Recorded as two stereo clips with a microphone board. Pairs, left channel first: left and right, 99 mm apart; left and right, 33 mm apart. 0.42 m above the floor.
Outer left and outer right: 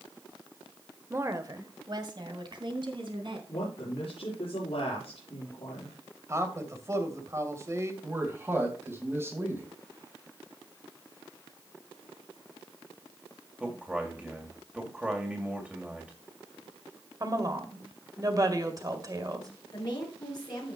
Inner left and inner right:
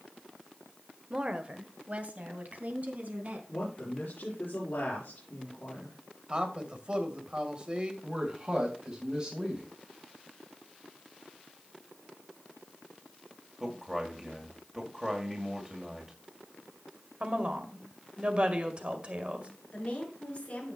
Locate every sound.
1.1 s a woman speaking: 20° right (ahead or behind), 1.0 m; by 3.4 s 55° right (ahead or behind), 3.5 m
3.5 s a woman speaking: 65° left (ahead or behind), 6 m
6.3 s a man speaking: 30° right (ahead or behind), 2 m
8.0 s a man speaking: 25° right (ahead or behind), 3 m
13.6 s a man speaking: 15° right (ahead or behind), 2 m
17.2 s a woman speaking: 35° right (ahead or behind), 2 m
19.7 s a woman speaking: 45° left (ahead or behind), 6 m